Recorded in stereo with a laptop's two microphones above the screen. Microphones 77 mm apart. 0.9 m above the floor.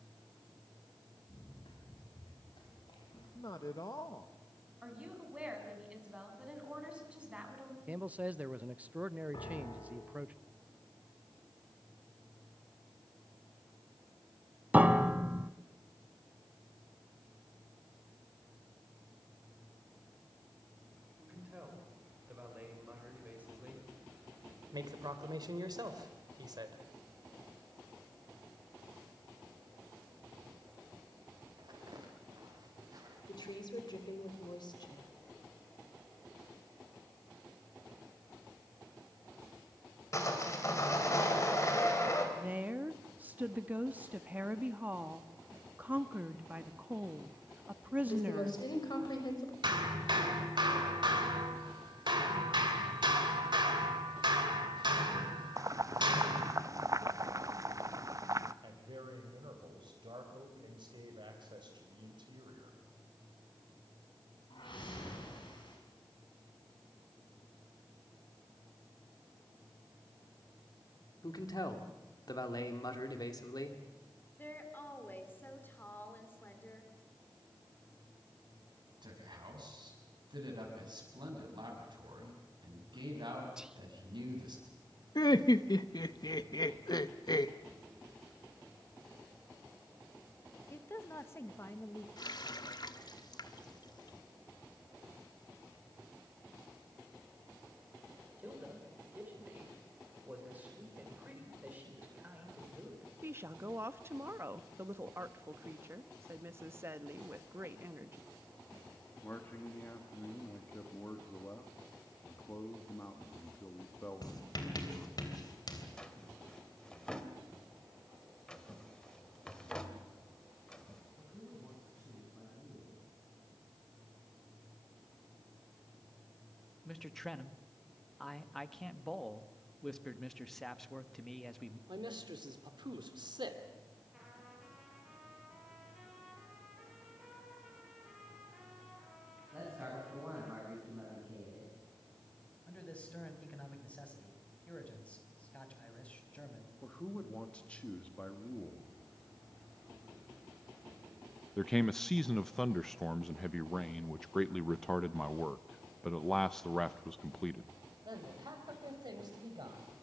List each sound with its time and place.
1.3 s running footsteps: 80° left, 6 m; by 3.2 s 85° left, 7.5 m
3.4 s a man speaking: 50° left (ahead or behind), 1.0 m
4.8 s a woman speaking: 15° right (ahead or behind), 6.5 m
7.9 s a man speaking: 20° right (ahead or behind), 0.5 m
9.3 s a piano: 60° left (ahead or behind), 3.5 m
14.7 s a piano: 20° right (ahead or behind), 1.1 m
21.2 s a man speaking: 20° right (ahead or behind), 4.5 m
24.7 s a man speaking: 60° right (ahead or behind), 3 m
31.6 s footsteps: 65° right (ahead or behind), 6 m; by 33.2 s 55° right (ahead or behind), 6 m
33.3 s a woman speaking: 65° left (ahead or behind), 3 m
40.1 s sawing: 40° left (ahead or behind), 5 m
42.4 s a woman speaking: 20° right (ahead or behind), 1.2 m
48.1 s a woman speaking: 60° left (ahead or behind), 5 m
49.6 s hammering: 75° right (ahead or behind), 3 m
55.6 s boiling: 45° right (ahead or behind), 0.6 m
58.6 s a man speaking: 80° right, 3.5 m
64.5 s a whoosh: 85° left, 6 m
71.2 s a man speaking: 55° left (ahead or behind), 2 m
74.4 s a woman speaking: 25° left (ahead or behind), 3 m
79.0 s a man speaking: 70° right (ahead or behind), 5.5 m
83.6 s whispering: 10° right (ahead or behind), 1.6 m
85.2 s laughter: 60° left (ahead or behind), 1.1 m
90.7 s a woman speaking: 30° left (ahead or behind), 1.3 m
92.2 s a running tap: 60° left (ahead or behind), 1.2 m
98.4 s a man speaking: 20° right (ahead or behind), 4 m
103.2 s a woman speaking: 30° right (ahead or behind), 1.3 m
109.2 s a man speaking: 30° left (ahead or behind), 1.4 m
114.2 s writing: 55° left (ahead or behind), 3 m
116.0 s a drawer: 10° left (ahead or behind), 2.5 m
121.2 s a man speaking: 10° left (ahead or behind), 7.5 m
126.8 s a man speaking: 5° left (ahead or behind), 0.9 m
131.9 s a man speaking: 70° right (ahead or behind), 2.5 m
134.1 s a trumpet: 5° right (ahead or behind), 8.5 m
139.5 s a man speaking: 15° right (ahead or behind), 8.5 m
142.7 s a man speaking: 15° left (ahead or behind), 5 m
146.8 s a man speaking: 15° left (ahead or behind), 1.7 m
151.6 s a man speaking: 5° left (ahead or behind), 0.5 m
158.1 s a man speaking: 65° right (ahead or behind), 5.5 m